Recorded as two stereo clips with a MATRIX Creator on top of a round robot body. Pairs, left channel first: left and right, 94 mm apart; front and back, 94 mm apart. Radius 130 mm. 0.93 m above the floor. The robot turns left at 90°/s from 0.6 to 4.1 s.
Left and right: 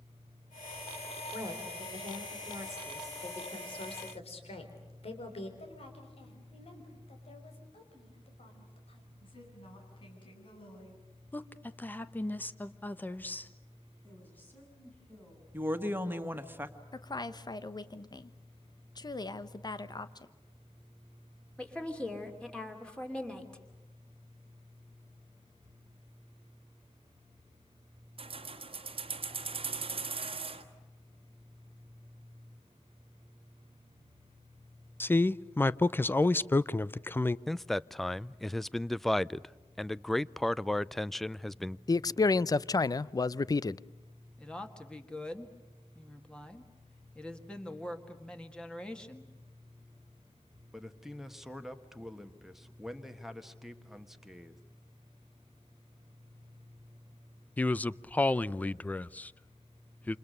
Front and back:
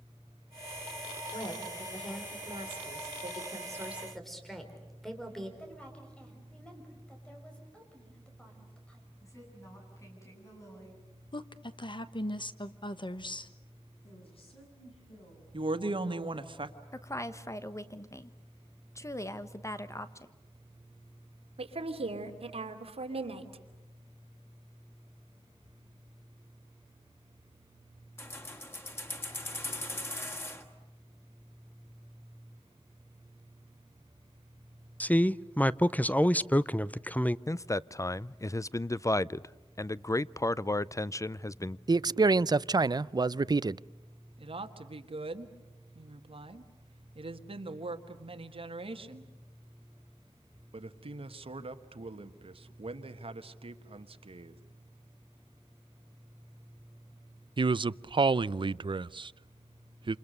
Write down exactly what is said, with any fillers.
When, in the hands of masters, they become sources of strength, they will be... Then Raggedy Ann remembered that there was an opening at the bottom of the pipe. Is it not painting the lily? Look at the happiness of others. There was a certain hill. You were the only one affected. Her cry of fright awakened me. Truly, I was a battered object. Wait for me here, an hour before midnight. See, my book has always spoken of the coming. Since that time, it has been divided, and a great part of our attention has been... The experience of China was repeated. It ought to be good, he replied. It has been the work of many generations. But Athena soared up to Olympus when they had escaped unscathed. He was appallingly dressed.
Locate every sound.
1.3 s a woman speaking: 20° right, 4.5 m; by 5.5 s 90° left, 4.5 m
5.6 s a woman speaking: 80° left, 5.5 m
9.2 s a woman speaking: 60° left, 8.5 m
11.3 s a woman speaking: 20° left, 1.4 m
14.0 s a woman speaking: 20° left, 8 m
15.5 s a woman speaking: 155° right, 1.8 m
16.9 s a woman speaking: 55° left, 1.3 m
21.6 s a woman speaking: 170° left, 3 m
28.2 s keys jangling: 65° right, 1.9 m
35.0 s a man speaking: 55° left, 0.7 m
37.5 s a man speaking: 5° left, 0.5 m
41.9 s a man speaking: 135° left, 0.5 m
44.4 s a woman speaking: 170° left, 2.0 m
50.7 s a man speaking: 175° right, 1.5 m
57.6 s a man speaking: 160° left, 0.6 m